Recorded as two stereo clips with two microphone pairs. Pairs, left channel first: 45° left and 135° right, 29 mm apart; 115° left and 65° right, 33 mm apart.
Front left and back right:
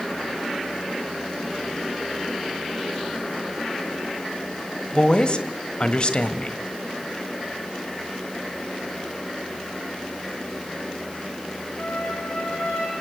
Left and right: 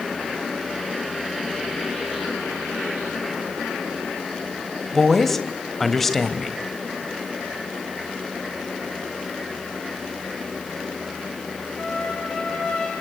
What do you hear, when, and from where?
4.9 s a woman speaking: 35° left, 1.7 m
11.8 s a trumpet: 60° left, 6.5 m